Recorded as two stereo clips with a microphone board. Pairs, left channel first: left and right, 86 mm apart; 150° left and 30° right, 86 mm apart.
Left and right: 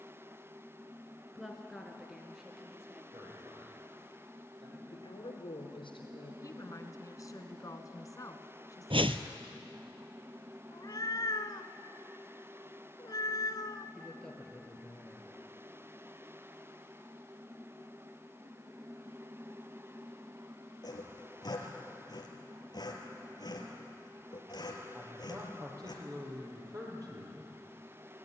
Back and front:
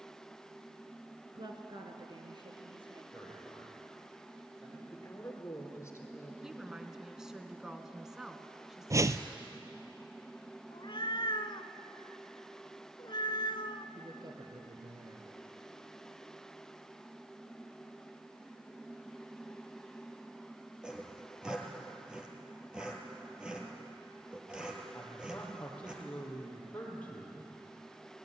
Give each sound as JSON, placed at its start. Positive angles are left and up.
{"t": 1.4, "sound": "a woman speaking", "azimuth_deg": -5, "distance_m": 3.0}
{"t": 3.1, "sound": "a man speaking", "azimuth_deg": -115, "distance_m": 8.5}
{"t": 4.9, "sound": "a woman speaking", "azimuth_deg": 90, "distance_m": 3.5}
{"t": 6.4, "sound": "a woman speaking", "azimuth_deg": 50, "distance_m": 1.9}
{"t": 8.9, "sound": "a whoosh", "azimuth_deg": -85, "distance_m": 0.9}
{"t": 10.7, "sound": "a cat meowing", "azimuth_deg": 130, "distance_m": 1.0}
{"t": 13.9, "sound": "a man speaking", "azimuth_deg": 5, "distance_m": 3.5}
{"t": 20.8, "sound": "sawing", "azimuth_deg": 50, "distance_m": 3.0}
{"t": 24.9, "sound": "a man speaking", "azimuth_deg": -135, "distance_m": 6.0}